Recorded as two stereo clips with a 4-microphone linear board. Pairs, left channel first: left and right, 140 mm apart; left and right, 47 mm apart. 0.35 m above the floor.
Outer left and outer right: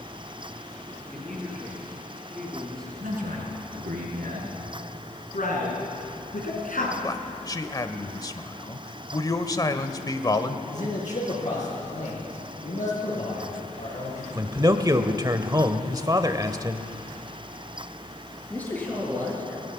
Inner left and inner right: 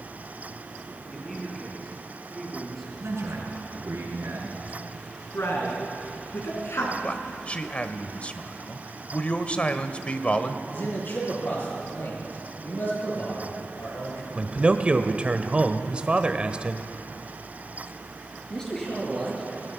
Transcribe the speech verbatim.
In either case, people green and Brad, with a cat. She added with a smile, would your silence be voluntary? When Pinocchio returned home, his father asked him, Mister Shawwat,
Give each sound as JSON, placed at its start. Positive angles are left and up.
{"t": 1.1, "sound": "a man speaking", "side_deg": 5, "distance_m": 6.5}
{"t": 3.0, "sound": "a man speaking", "side_deg": -75, "distance_m": 5.5}
{"t": 5.3, "sound": "a man speaking", "side_deg": 70, "distance_m": 4.5}
{"t": 7.0, "sound": "a man speaking", "side_deg": 25, "distance_m": 1.1}
{"t": 10.7, "sound": "a man speaking", "side_deg": 55, "distance_m": 7.5}
{"t": 14.3, "sound": "a man speaking", "side_deg": -25, "distance_m": 1.0}
{"t": 18.5, "sound": "a man speaking", "side_deg": 10, "distance_m": 5.0}